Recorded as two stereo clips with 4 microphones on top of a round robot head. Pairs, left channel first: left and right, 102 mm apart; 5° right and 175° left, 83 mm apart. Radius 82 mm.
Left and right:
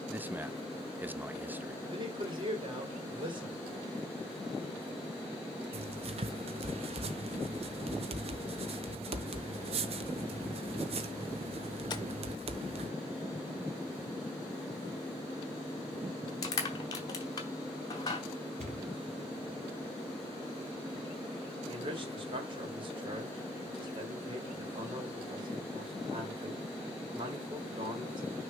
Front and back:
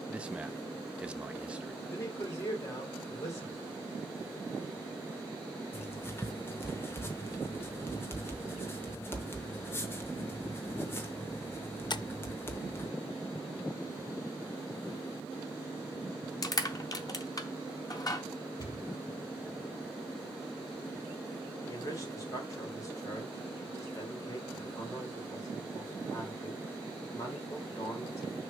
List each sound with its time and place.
0.1 s a man speaking: 130° right, 0.6 m
1.9 s a man speaking: 60° right, 2.5 m
5.7 s writing: 70° right, 0.8 m
11.9 s tapping: 30° left, 0.6 m
16.4 s crushing: 35° left, 1.7 m
18.6 s a thud: 55° right, 2 m
21.6 s a man speaking: 55° right, 2 m